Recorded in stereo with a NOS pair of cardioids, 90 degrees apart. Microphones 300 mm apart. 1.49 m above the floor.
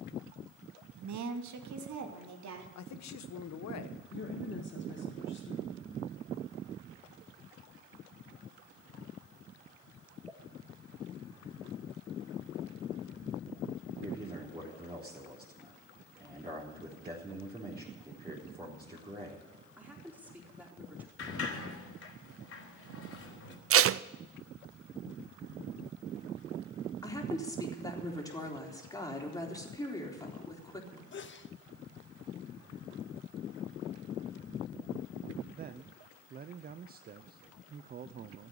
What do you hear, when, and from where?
1.0 s a woman speaking: 70° right, 1.3 m; by 2.6 s 60° right, 3.5 m
2.8 s a man speaking: 65° left, 1.4 m
4.1 s a woman speaking: 40° left, 2.0 m
10.3 s a pop: 5° right, 1.6 m
14.0 s a man speaking: 15° right, 4 m
19.8 s a woman speaking: 5° right, 4.5 m
21.2 s a sliding door: 55° left, 3.5 m
23.7 s tape being pulled: 50° right, 0.5 m
27.0 s a woman speaking: 10° left, 4 m
31.1 s a sneeze: 40° left, 1.5 m
35.5 s a man speaking: 35° right, 0.5 m